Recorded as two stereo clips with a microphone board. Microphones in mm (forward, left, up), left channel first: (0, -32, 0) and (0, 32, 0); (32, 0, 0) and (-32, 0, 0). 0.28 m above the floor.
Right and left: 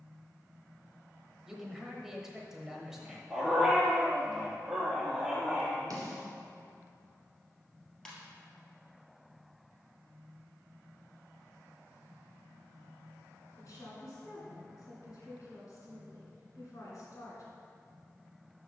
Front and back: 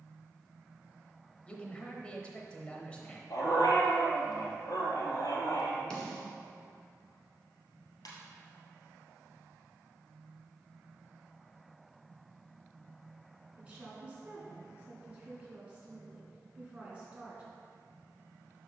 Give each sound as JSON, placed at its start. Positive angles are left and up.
{"t": 1.5, "sound": "a man speaking", "azimuth_deg": 25, "distance_m": 0.9}
{"t": 3.3, "sound": "a dog barking", "azimuth_deg": 15, "distance_m": 2.5}
{"t": 5.9, "sound": "a snare drum", "azimuth_deg": 80, "distance_m": 2.0}
{"t": 8.1, "sound": "a ringtone", "azimuth_deg": -10, "distance_m": 2.5}
{"t": 13.6, "sound": "a woman speaking", "azimuth_deg": -115, "distance_m": 2.5}